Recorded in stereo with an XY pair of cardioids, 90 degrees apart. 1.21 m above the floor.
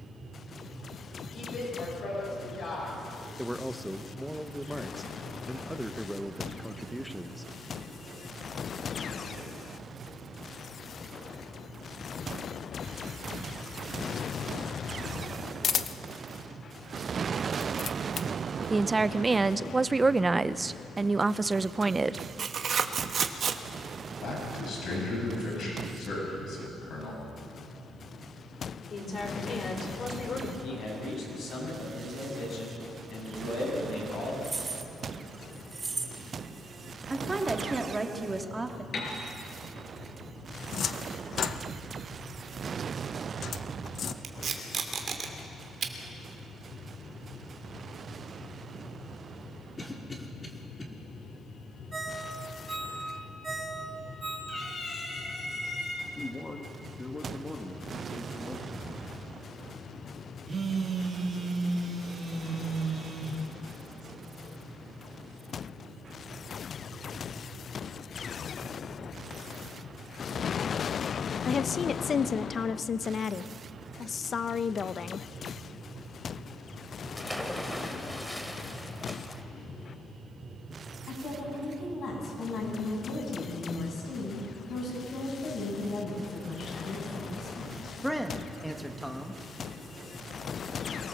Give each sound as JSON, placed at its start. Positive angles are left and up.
{"t": 1.3, "sound": "a woman speaking", "azimuth_deg": 65, "distance_m": 7.0}
{"t": 3.4, "sound": "a man speaking", "azimuth_deg": -5, "distance_m": 1.1}
{"t": 15.6, "sound": "a camera shutter", "azimuth_deg": 60, "distance_m": 0.9}
{"t": 18.7, "sound": "a woman speaking", "azimuth_deg": -30, "distance_m": 0.6}
{"t": 22.4, "sound": "tearing paper", "azimuth_deg": -60, "distance_m": 1.2}
{"t": 24.2, "sound": "a man speaking", "azimuth_deg": 70, "distance_m": 10.0}
{"t": 28.9, "sound": "a woman speaking", "azimuth_deg": 50, "distance_m": 4.5}
{"t": 30.6, "sound": "a man speaking", "azimuth_deg": 70, "distance_m": 7.5}
{"t": 34.4, "sound": "keys jangling", "azimuth_deg": -35, "distance_m": 2.5}
{"t": 37.1, "sound": "a woman speaking", "azimuth_deg": -25, "distance_m": 2.0}
{"t": 38.9, "sound": "a piano", "azimuth_deg": 55, "distance_m": 5.5}
{"t": 40.7, "sound": "a cupboard door", "azimuth_deg": 60, "distance_m": 0.8}
{"t": 44.2, "sound": "tape being pulled", "azimuth_deg": -60, "distance_m": 2.5}
{"t": 49.8, "sound": "a cough", "azimuth_deg": 25, "distance_m": 3.5}
{"t": 51.9, "sound": "a ringtone", "azimuth_deg": -30, "distance_m": 4.0}
{"t": 54.5, "sound": "a cat meowing", "azimuth_deg": 50, "distance_m": 6.0}
{"t": 56.0, "sound": "a man speaking", "azimuth_deg": 20, "distance_m": 1.8}
{"t": 60.5, "sound": "a phone buzzing", "azimuth_deg": -45, "distance_m": 3.0}
{"t": 71.5, "sound": "a woman speaking", "azimuth_deg": 45, "distance_m": 0.8}
{"t": 77.2, "sound": "a splash", "azimuth_deg": 5, "distance_m": 2.5}
{"t": 81.1, "sound": "a woman speaking", "azimuth_deg": 60, "distance_m": 8.5}
{"t": 88.0, "sound": "a man speaking", "azimuth_deg": 0, "distance_m": 1.2}